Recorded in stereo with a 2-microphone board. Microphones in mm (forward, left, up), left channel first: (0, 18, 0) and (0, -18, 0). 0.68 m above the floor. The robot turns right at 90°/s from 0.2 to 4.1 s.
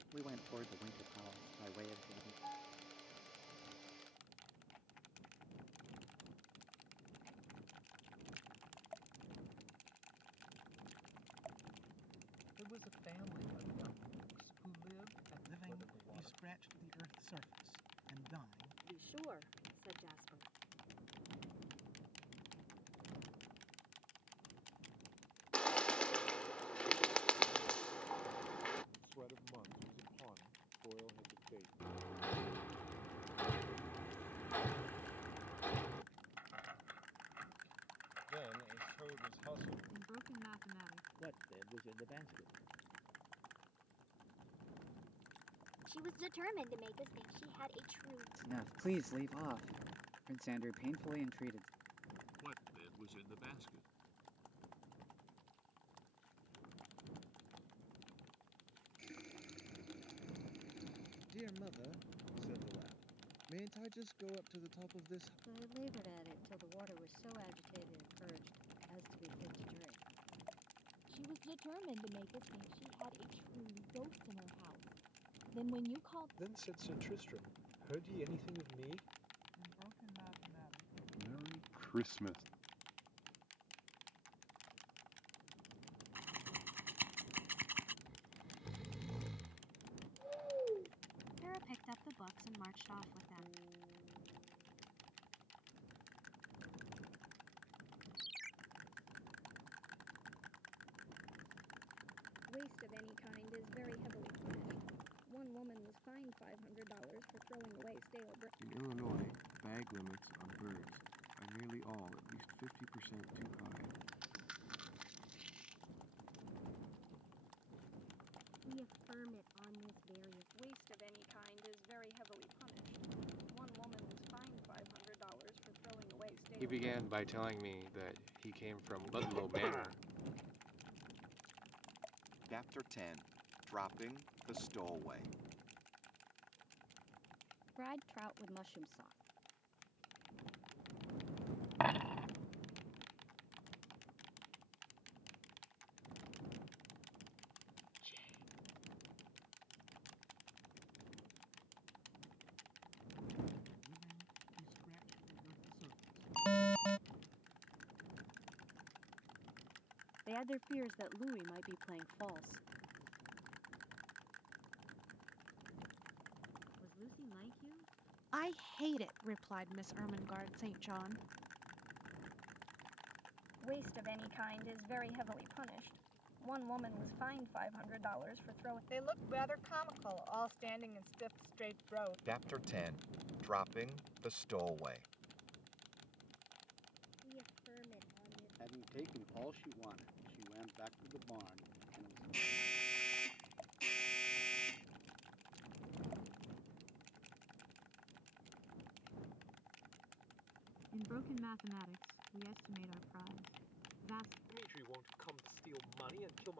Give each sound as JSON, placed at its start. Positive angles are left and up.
{"t": 0.1, "sound": "a man speaking", "azimuth_deg": 155}
{"t": 2.4, "sound": "a piano", "azimuth_deg": 55}
{"t": 8.4, "sound": "a finger snap", "side_deg": -45}
{"t": 12.6, "sound": "a woman speaking", "side_deg": 55}
{"t": 15.4, "sound": "a man speaking", "side_deg": -25}
{"t": 18.8, "sound": "a woman speaking", "side_deg": -60}
{"t": 25.5, "sound": "a bird", "side_deg": 30}
{"t": 29.0, "sound": "a man speaking", "side_deg": 60}
{"t": 31.8, "sound": "hammering", "side_deg": 75}
{"t": 36.4, "sound": "keys jangling", "side_deg": -65}
{"t": 38.3, "sound": "a man speaking", "side_deg": -45}
{"t": 39.9, "sound": "a woman speaking", "side_deg": -45}
{"t": 41.2, "sound": "a man speaking", "side_deg": 35}
{"t": 45.9, "sound": "a woman speaking", "side_deg": -45}
{"t": 48.4, "sound": "a man speaking", "side_deg": 0}
{"t": 52.4, "sound": "a man speaking", "side_deg": 0}
{"t": 59.0, "sound": "a running tap", "side_deg": 15}
{"t": 61.3, "sound": "a man speaking", "side_deg": 5}
{"t": 65.5, "sound": "a woman speaking", "side_deg": 35}
{"t": 71.1, "sound": "a woman speaking", "side_deg": -35}
{"t": 76.4, "sound": "a man speaking", "side_deg": 10}
{"t": 79.6, "sound": "a woman speaking", "side_deg": -15}
{"t": 81.2, "sound": "a man speaking", "side_deg": 30}
{"t": 86.2, "sound": "scissors", "side_deg": -80}
{"t": 88.1, "sound": "snoring", "side_deg": -10}
{"t": 91.4, "sound": "a woman speaking", "side_deg": 35}
{"t": 93.4, "sound": "a guitar", "side_deg": -15}
{"t": 98.2, "sound": "a ringtone", "side_deg": -5}
{"t": 102.5, "sound": "a woman speaking", "side_deg": 20}
{"t": 108.6, "sound": "a man speaking", "side_deg": 65}
{"t": 114.1, "sound": "a crack", "side_deg": -35}
{"t": 118.7, "sound": "a woman speaking", "side_deg": -40}
{"t": 120.5, "sound": "a woman speaking", "side_deg": 40}
{"t": 126.6, "sound": "a man speaking", "side_deg": -5}
{"t": 129.2, "sound": "a cough", "side_deg": -15}
{"t": 132.5, "sound": "a man speaking", "side_deg": 10}
{"t": 137.8, "sound": "a woman speaking", "side_deg": 0}
{"t": 141.8, "sound": "a dropped coin", "side_deg": 30}
{"t": 148.0, "sound": "whispering", "side_deg": 50}
{"t": 153.8, "sound": "a man speaking", "side_deg": 30}
{"t": 156.4, "sound": "an alarm", "side_deg": 35}
{"t": 160.3, "sound": "a woman speaking", "side_deg": 45}
{"t": 166.8, "sound": "a woman speaking", "side_deg": 50}
{"t": 168.3, "sound": "a woman speaking", "side_deg": -5}
{"t": 173.6, "sound": "a woman speaking", "side_deg": -75}
{"t": 178.9, "sound": "a woman speaking", "side_deg": 40}
{"t": 182.3, "sound": "a man speaking", "side_deg": -35}
{"t": 187.2, "sound": "a woman speaking", "side_deg": 75}
{"t": 188.6, "sound": "a man speaking", "side_deg": 40}
{"t": 192.3, "sound": "an alarm", "side_deg": 25}
{"t": 200.9, "sound": "a woman speaking", "side_deg": -80}
{"t": 204.5, "sound": "a man speaking", "side_deg": 65}